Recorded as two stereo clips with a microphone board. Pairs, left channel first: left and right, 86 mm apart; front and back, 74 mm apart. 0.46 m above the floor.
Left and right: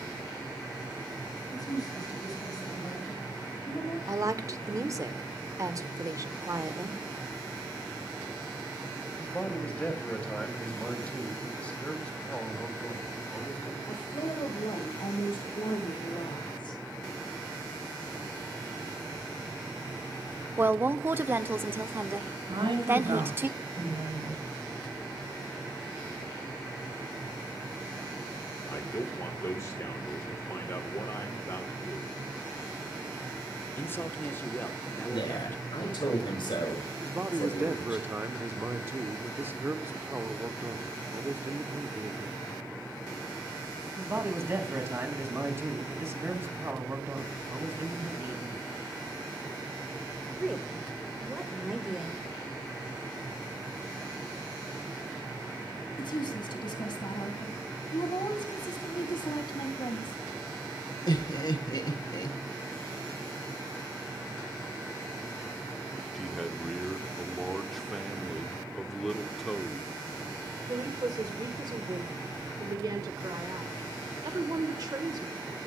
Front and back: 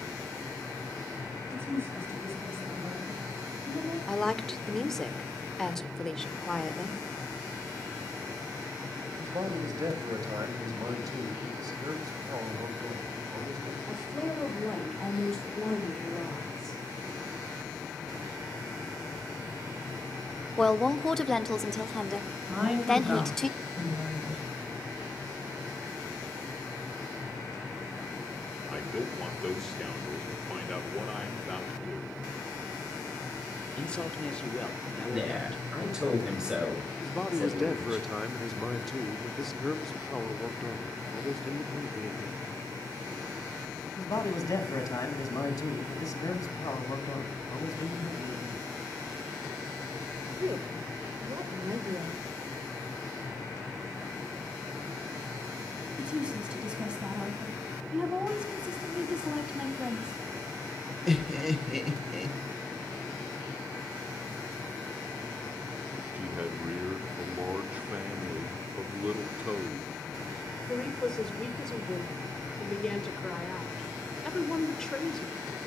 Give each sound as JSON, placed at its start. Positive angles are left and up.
{"t": 1.5, "sound": "a woman speaking", "azimuth_deg": 125, "distance_m": 6.0}
{"t": 4.1, "sound": "a woman speaking", "azimuth_deg": -80, "distance_m": 1.1}
{"t": 9.2, "sound": "a man speaking", "azimuth_deg": 165, "distance_m": 3.0}
{"t": 13.9, "sound": "a woman speaking", "azimuth_deg": 85, "distance_m": 7.5}
{"t": 20.6, "sound": "a woman speaking", "azimuth_deg": -75, "distance_m": 0.8}
{"t": 22.5, "sound": "a woman speaking", "azimuth_deg": -95, "distance_m": 6.0}
{"t": 28.7, "sound": "a man speaking", "azimuth_deg": 80, "distance_m": 1.3}
{"t": 33.8, "sound": "a man speaking", "azimuth_deg": 60, "distance_m": 1.1}
{"t": 35.1, "sound": "a man speaking", "azimuth_deg": 100, "distance_m": 5.5}
{"t": 37.0, "sound": "a man speaking", "azimuth_deg": -85, "distance_m": 0.9}
{"t": 44.0, "sound": "a man speaking", "azimuth_deg": -30, "distance_m": 2.5}
{"t": 50.3, "sound": "a woman speaking", "azimuth_deg": -175, "distance_m": 1.7}
{"t": 56.0, "sound": "a woman speaking", "azimuth_deg": 105, "distance_m": 3.0}
{"t": 61.1, "sound": "laughter", "azimuth_deg": 95, "distance_m": 1.6}
{"t": 66.1, "sound": "a man speaking", "azimuth_deg": 180, "distance_m": 0.8}
{"t": 70.7, "sound": "a woman speaking", "azimuth_deg": -80, "distance_m": 1.3}